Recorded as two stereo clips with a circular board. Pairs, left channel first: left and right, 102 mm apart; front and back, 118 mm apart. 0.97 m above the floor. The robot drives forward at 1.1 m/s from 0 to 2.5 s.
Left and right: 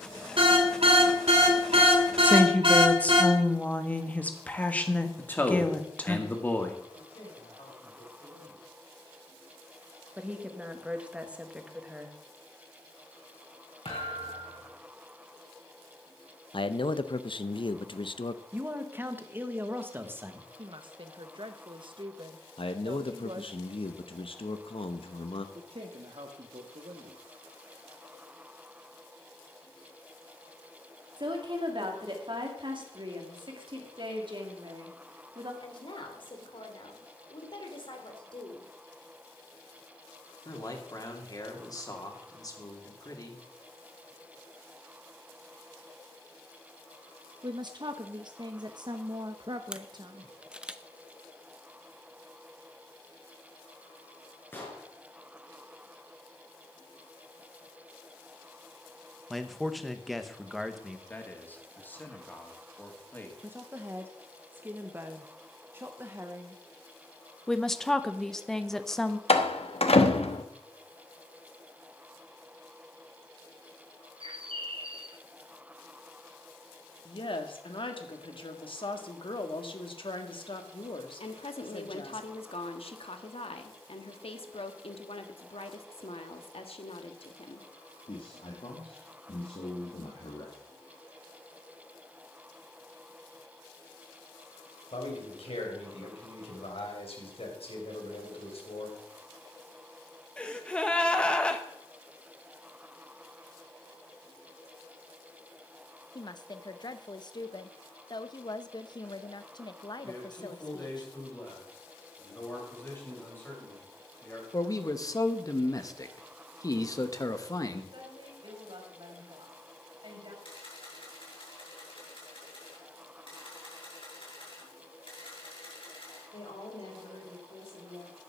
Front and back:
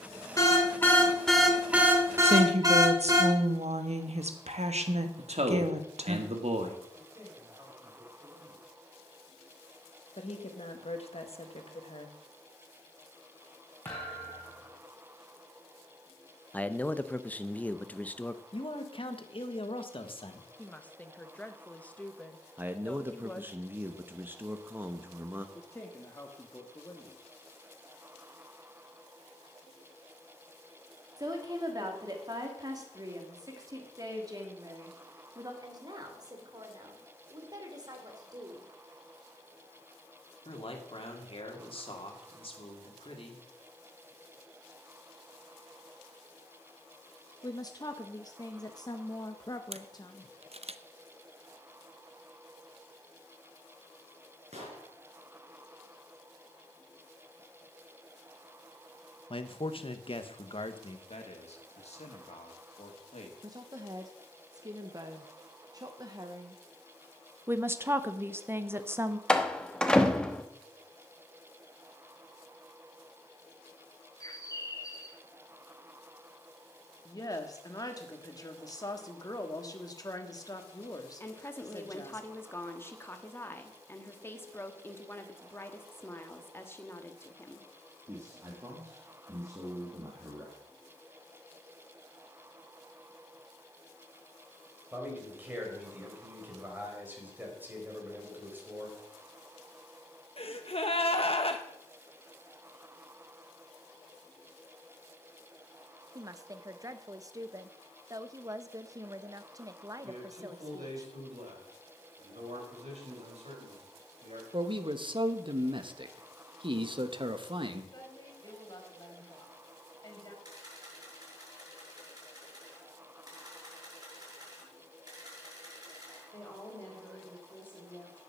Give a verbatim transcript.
Saint Hubert's own longing, his passionate Gaelic tongue. And the boy. But he could not broach that subject with her. I had no other purpose in view but to restore... You are Count Ilya Rostov's son. He must think her dreadfully stupid. I had no other purpose in view but to restore calm to her mother. So it came about that at five past three on the sixteenth day of January, with a... And now, said Coronel, we'd better decide what to do. Her light brown hair was soft and smooth and pretty. We must talk of these things at some more appropriate time. My unfortunate guest regards me, that is, a synagogue or plate. Cut off the head, skin and bone, chop the herring. We must talk of these things at some... Yes, and I took a picture of the saucy girl while she was trying to stop yours. And presently, when Potty was gone, she caught his eye, and her face broke into one of its brightest smiles as she nodded to him. Yes, I promise, and so will not hurry up. Bobby didn't care to look at the beauty of eyes whose depths he had never been able to explore. He must think her dreadfully stupid, though he was good-humored enough to make light of her silly speech. Full day's food left. No, our position is uncertain. For we were so domestic, he so terrifying.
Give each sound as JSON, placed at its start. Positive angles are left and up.
{"t": 0.4, "sound": "an alarm", "azimuth_deg": -60, "distance_m": 2.5}
{"t": 2.2, "sound": "a woman speaking", "azimuth_deg": 160, "distance_m": 1.1}
{"t": 5.2, "sound": "a man speaking", "azimuth_deg": 160, "distance_m": 1.8}
{"t": 6.9, "sound": "a man speaking", "azimuth_deg": 115, "distance_m": 5.5}
{"t": 10.2, "sound": "a woman speaking", "azimuth_deg": -10, "distance_m": 1.5}
{"t": 13.8, "sound": "a thud", "azimuth_deg": 75, "distance_m": 3.5}
{"t": 16.5, "sound": "a man speaking", "azimuth_deg": 75, "distance_m": 0.6}
{"t": 18.5, "sound": "a man speaking", "azimuth_deg": -25, "distance_m": 1.4}
{"t": 20.6, "sound": "a woman speaking", "azimuth_deg": -75, "distance_m": 1.0}
{"t": 22.6, "sound": "a man speaking", "azimuth_deg": 110, "distance_m": 0.8}
{"t": 25.6, "sound": "a man speaking", "azimuth_deg": -70, "distance_m": 1.3}
{"t": 31.2, "sound": "a woman speaking", "azimuth_deg": -125, "distance_m": 2.5}
{"t": 35.6, "sound": "a woman speaking", "azimuth_deg": 125, "distance_m": 2.5}
{"t": 40.5, "sound": "a man speaking", "azimuth_deg": 40, "distance_m": 2.5}
{"t": 47.4, "sound": "a woman speaking", "azimuth_deg": -50, "distance_m": 0.8}
{"t": 49.7, "sound": "a camera shutter", "azimuth_deg": -170, "distance_m": 0.6}
{"t": 54.5, "sound": "an explosion", "azimuth_deg": 160, "distance_m": 4.5}
{"t": 59.3, "sound": "a man speaking", "azimuth_deg": 0, "distance_m": 1.0}
{"t": 61.1, "sound": "a man speaking", "azimuth_deg": 20, "distance_m": 2.5}
{"t": 63.4, "sound": "a woman speaking", "azimuth_deg": -145, "distance_m": 0.9}
{"t": 67.5, "sound": "a woman speaking", "azimuth_deg": 165, "distance_m": 0.7}
{"t": 69.3, "sound": "a door slam", "azimuth_deg": 85, "distance_m": 1.0}
{"t": 74.2, "sound": "a bird", "azimuth_deg": -60, "distance_m": 1.1}
{"t": 77.0, "sound": "a woman speaking", "azimuth_deg": 60, "distance_m": 1.6}
{"t": 81.2, "sound": "a woman speaking", "azimuth_deg": 70, "distance_m": 1.4}
{"t": 88.1, "sound": "a man speaking", "azimuth_deg": 115, "distance_m": 1.9}
{"t": 94.9, "sound": "a man speaking", "azimuth_deg": 105, "distance_m": 4.0}
{"t": 100.4, "sound": "a gasp", "azimuth_deg": 15, "distance_m": 1.1}
{"t": 106.2, "sound": "a woman speaking", "azimuth_deg": 125, "distance_m": 0.7}
{"t": 110.0, "sound": "a man speaking", "azimuth_deg": 160, "distance_m": 5.0}
{"t": 114.5, "sound": "a man speaking", "azimuth_deg": 140, "distance_m": 1.0}
{"t": 117.9, "sound": "a woman speaking", "azimuth_deg": -55, "distance_m": 4.0}
{"t": 120.5, "sound": "a camera shutter", "azimuth_deg": 125, "distance_m": 8.0}
{"t": 126.3, "sound": "a woman speaking", "azimuth_deg": 75, "distance_m": 5.0}